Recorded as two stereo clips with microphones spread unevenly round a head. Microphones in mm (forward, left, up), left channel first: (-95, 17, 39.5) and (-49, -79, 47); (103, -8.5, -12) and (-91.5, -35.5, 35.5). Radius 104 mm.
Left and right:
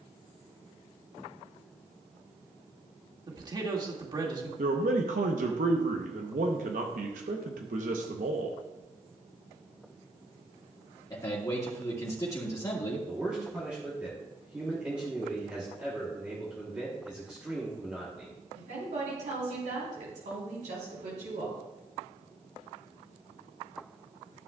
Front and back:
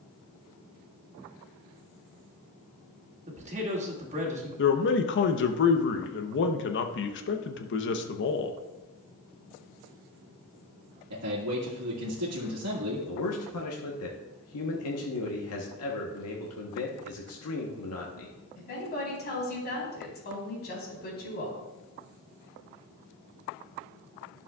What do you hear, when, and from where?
3.3 s a man speaking: 115° right, 2 m
4.6 s a man speaking: 30° right, 0.8 m
11.1 s a man speaking: 175° left, 1.8 m
13.1 s a man speaking: 20° left, 1.1 m
18.6 s a woman speaking: 35° right, 3.5 m